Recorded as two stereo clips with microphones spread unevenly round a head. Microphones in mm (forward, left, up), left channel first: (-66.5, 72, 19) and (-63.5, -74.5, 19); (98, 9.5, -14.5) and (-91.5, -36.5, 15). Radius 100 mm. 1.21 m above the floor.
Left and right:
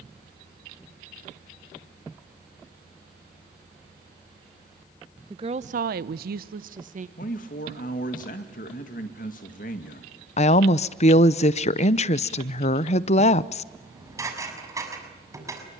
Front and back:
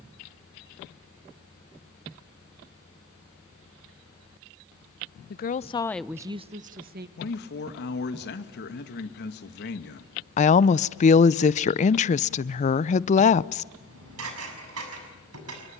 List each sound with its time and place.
5.3 s a woman speaking: 20° right, 0.8 m; by 7.1 s 125° right, 1.2 m
7.2 s a man speaking: 50° left, 2 m
10.4 s a woman speaking: 55° left, 0.6 m
13.8 s dishes clattering: 160° right, 6.5 m